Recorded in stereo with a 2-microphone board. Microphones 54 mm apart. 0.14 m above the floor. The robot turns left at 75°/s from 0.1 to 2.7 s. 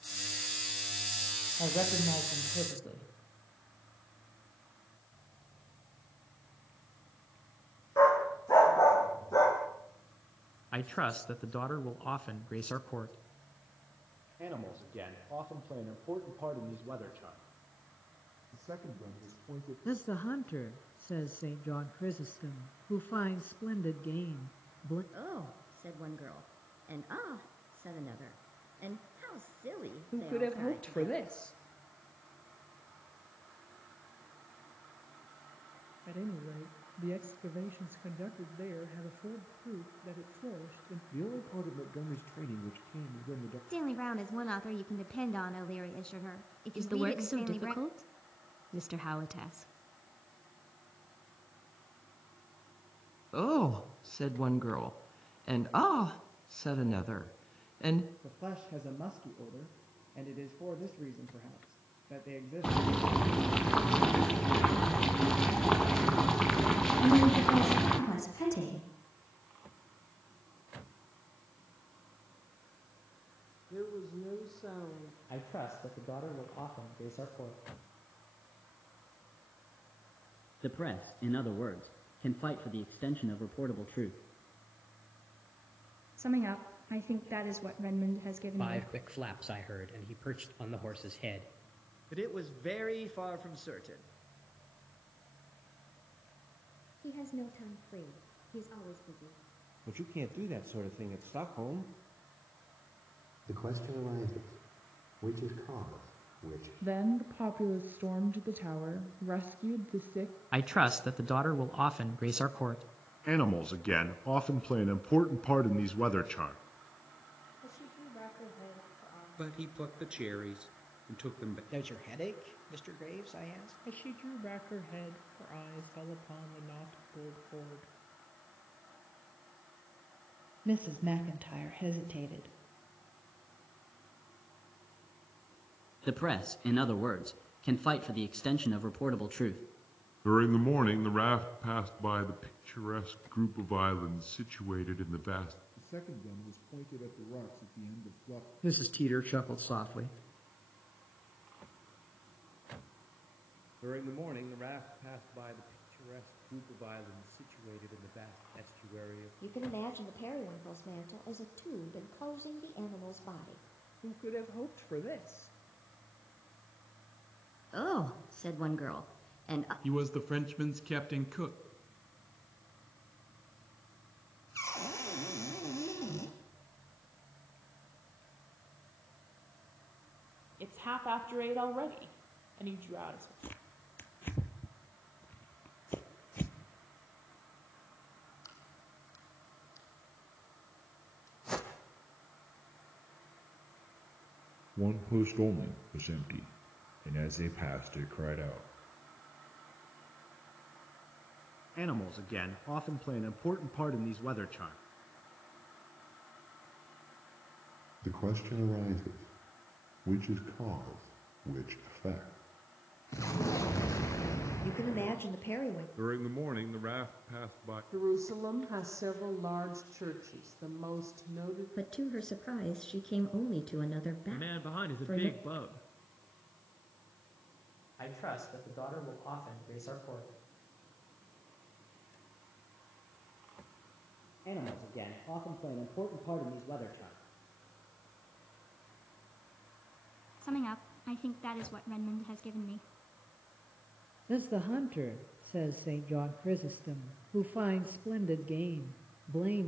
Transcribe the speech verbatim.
I recognize them perfectly. I trust that the daughter will often grace our court. Animals, again, often play an important part in these weather charms. The second one is pointed... As the hunter, says Saint John Chrysostom, who finds splendid game. Bl oh, said one girl. And ah, said another. And how silly. Who could have hoped for this? At any rate, the excavations conducted there have afforded proof that it flourished in... The only part of Montgomery's training which came within the... Stanley Brown is one author you can depend on, O'Leary and Sugar. If you is the work so Stanley difficult? Brown... Mister Howard asks. Oh, said one girl. And ah, said another. And... The flesh has a musky odor, and it is for this reason, perhaps, that they exist... Was petting. There was no sound. I trust that the daughter will often grace our court. The press, in other words, can fight for the extension of reportable truth. Summing up, I think that is what Redmond has given Five me. Five quick flaps I heard, and he perched on the horse's head. But it was very far from certain. He has no time free. He is always busy. But you can't do that sort of thing at Stockholm. The question arises, which is cause which? Then the populace stormed the tower, rescued the sick. I trust that the daughter will often grace our court. Animals, again, often play an important part in these weather charms. But he plucked the cherries and took them back. Does your headache, Mister Graves, I asked? As she drew back her head, her eyes fell upon the knot gold cord. Missus McIntyre hesitated. The press, in other words, can fight for the extension of reportable truth. During the morning, the raft passed by the picturesque group of islands situated in the vast... The second gun was pointed at the rocks at the end of Fluff. Missus Teeter chuckled softly. During the morning, the raft passed by the picturesque group of islands situated in the vast estuary of... You can imagine the periwinkle's mantle as a tube enclosing the animal's body. Who could have hoped for this? Oh, said one girl. And uh, he was the Frenchman's Captain Cook. It's half after eight already, and he drew out his... One post only was empty, and as they passed it cried out. Animals, again, often play an important part in these weather charms. The question arises, which is cause, which effect? You can imagine the periwinkle. During the morning, the raft passed by... Jerusalem has several large churches, the most noted... But to her surprise, she came only to another back. The man behind is a big bug. I trust that the daughter will often grace our court. Animals, again, often play an important part in these weather charms. Summing up, I think that is what Redmond has given me. As the hunter, says Saint John Chrysostom, who finds splendid game, blames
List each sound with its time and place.
1.6 s a woman speaking: 110° left, 4.5 m; by 3.0 s 30° left, 4.5 m
8.0 s a dog barking: 75° left (ahead or behind), 10 m
10.7 s a man speaking: 20° left (ahead or behind), 1.2 m
14.4 s a man speaking: 35° right (ahead or behind), 4.5 m
18.5 s a man speaking: 80° right, 6 m
19.9 s a man speaking: 40° left (ahead or behind), 1.3 m
25.1 s a woman speaking: 40° right (ahead or behind), 2 m
30.1 s a woman speaking: 20° left (ahead or behind), 2 m
36.1 s a woman speaking: 40° right (ahead or behind), 2 m
41.1 s a man speaking: 45° left (ahead or behind), 2.5 m
43.7 s a woman speaking: 15° left (ahead or behind), 1.1 m
46.8 s a woman speaking: 10° right (ahead or behind), 1.0 m
53.3 s a woman speaking: 10° left (ahead or behind), 1.0 m
58.2 s a man speaking: 15° right (ahead or behind), 2.5 m
62.6 s boiling: 10° left (ahead or behind), 3 m
67.0 s a woman speaking: 80° left, 8 m
73.7 s a woman speaking: 5° left (ahead or behind), 4.5 m
75.3 s a man speaking: 65° left (ahead or behind), 3 m
80.6 s a man speaking: 35° left (ahead or behind), 1.4 m
86.2 s a woman speaking: 55° right (ahead or behind), 3 m
88.6 s a man speaking: 15° right (ahead or behind), 2.5 m
92.1 s a man speaking: centre (ahead or behind), 1.9 m
97.0 s a woman speaking: 55° left (ahead or behind), 3 m
99.9 s a man speaking: 45° right (ahead or behind), 2.5 m
103.5 s a man speaking: 65° right (ahead or behind), 6.5 m
106.8 s a woman speaking: 35° right (ahead or behind), 2.5 m
110.5 s a man speaking: 10° right (ahead or behind), 1.0 m
113.3 s a man speaking: 20° left (ahead or behind), 1.1 m
117.6 s a woman speaking: 75° left (ahead or behind), 8.5 m
119.4 s a man speaking: 15° right (ahead or behind), 2 m
121.7 s a man speaking: 5° left (ahead or behind), 2.5 m
123.8 s a woman speaking: 30° left (ahead or behind), 3 m
130.7 s a woman speaking: 30° right (ahead or behind), 3.5 m
136.1 s a man speaking: 15° left (ahead or behind), 1.3 m
140.2 s a man speaking: 20° left (ahead or behind), 1.3 m
145.8 s a man speaking: 55° left (ahead or behind), 2.5 m
148.6 s a man speaking: 30° left (ahead or behind), 1.5 m
153.8 s a man speaking: 50° right (ahead or behind), 3 m
159.4 s a woman speaking: 50° left (ahead or behind), 4 m
164.0 s a woman speaking: 55° left (ahead or behind), 2 m
167.7 s a woman speaking: 15° left (ahead or behind), 1.6 m
169.8 s a man speaking: 5° right (ahead or behind), 1.7 m
174.6 s a cupboard door: 65° left (ahead or behind), 3.5 m
180.6 s a woman speaking: 40° right (ahead or behind), 3 m
183.4 s tearing paper: 40° left (ahead or behind), 1.4 m
188.4 s a crack: 75° left (ahead or behind), 4 m
191.5 s a whoosh: 10° left (ahead or behind), 4 m
194.8 s a man speaking: 50° right (ahead or behind), 2.5 m
201.8 s a man speaking: 25° left (ahead or behind), 1.1 m
208.0 s a man speaking: 60° right (ahead or behind), 3.5 m
213.1 s an explosion: 75° left (ahead or behind), 3.5 m
214.6 s a woman speaking: 50° left (ahead or behind), 3.5 m
216.0 s a man speaking: 45° right (ahead or behind), 1.6 m
217.9 s a woman speaking: 70° right (ahead or behind), 5.5 m
221.8 s a woman speaking: 10° left (ahead or behind), 2 m
224.3 s a woman speaking: 40° left (ahead or behind), 1.5 m
228.0 s a man speaking: 75° left (ahead or behind), 9 m
234.4 s a man speaking: 70° left (ahead or behind), 3.5 m
240.4 s a woman speaking: 25° left (ahead or behind), 1.1 m
244.3 s a man speaking: 30° right (ahead or behind), 2.5 m